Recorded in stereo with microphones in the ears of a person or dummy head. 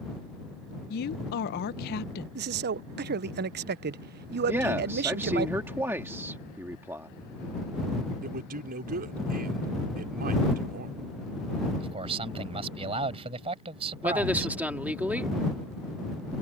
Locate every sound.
0.9 s a woman speaking: 55° left (ahead or behind)
2.4 s a man speaking: 50° right (ahead or behind)
4.5 s a man speaking: 15° right (ahead or behind)
8.2 s a man speaking: 45° right (ahead or behind)
11.8 s a man speaking: 35° right (ahead or behind)
14.0 s a woman speaking: 10° right (ahead or behind)